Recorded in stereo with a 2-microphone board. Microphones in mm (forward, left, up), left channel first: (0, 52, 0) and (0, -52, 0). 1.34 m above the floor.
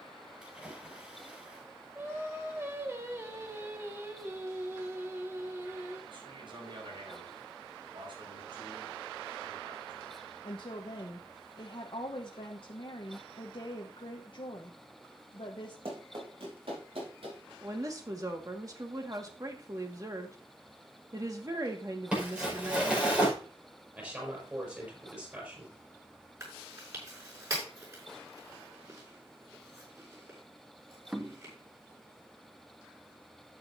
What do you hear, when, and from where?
0.4 s a splash: 10° right (ahead or behind), 6.5 m
1.9 s singing: 25° right (ahead or behind), 1.5 m
6.1 s a man speaking: 55° right (ahead or behind), 5 m
10.4 s a woman speaking: 60° left (ahead or behind), 1.1 m
15.8 s running footsteps: 65° right (ahead or behind), 4 m; by 17.5 s 75° right (ahead or behind), 6.5 m
17.6 s a woman speaking: 35° right (ahead or behind), 1.7 m
22.1 s crumpling: 10° right (ahead or behind), 5 m
23.9 s a man speaking: 25° right (ahead or behind), 4 m
26.4 s chewing: 30° right (ahead or behind), 5 m
31.1 s knocking: 10° right (ahead or behind), 1.1 m